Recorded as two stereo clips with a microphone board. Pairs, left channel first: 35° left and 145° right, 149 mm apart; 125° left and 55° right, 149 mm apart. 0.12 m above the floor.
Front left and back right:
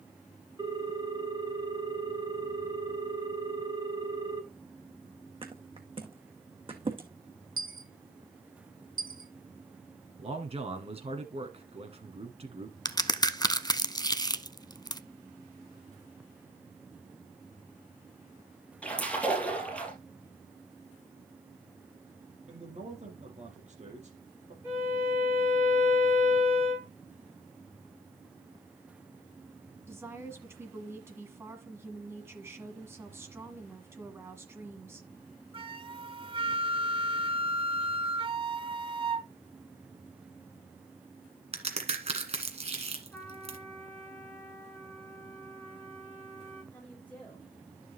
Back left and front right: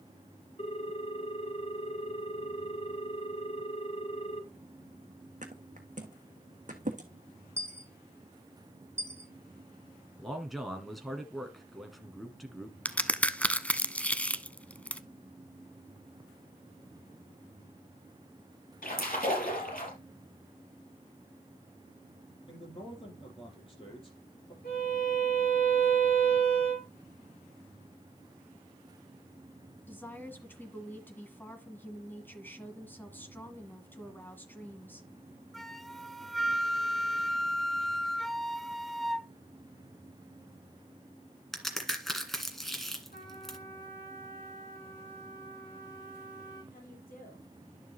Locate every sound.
0.6 s a ringtone: 160° left, 1.3 m
5.4 s a thud: 90° right, 1.4 m
7.6 s a dropped coin: 130° right, 1.1 m
10.2 s a man speaking: 145° right, 1.4 m
12.8 s a crack: 55° left, 0.6 m
18.8 s a splash: 115° left, 3.5 m
22.5 s a man speaking: 175° left, 4.5 m
24.6 s a violin: 140° left, 7.5 m
29.9 s a woman speaking: 175° left, 1.7 m
35.5 s a flute: 150° right, 0.6 m
41.5 s a crack: 150° right, 1.8 m
43.1 s a trumpet: 115° left, 7.5 m
46.7 s a woman speaking: 115° left, 5.5 m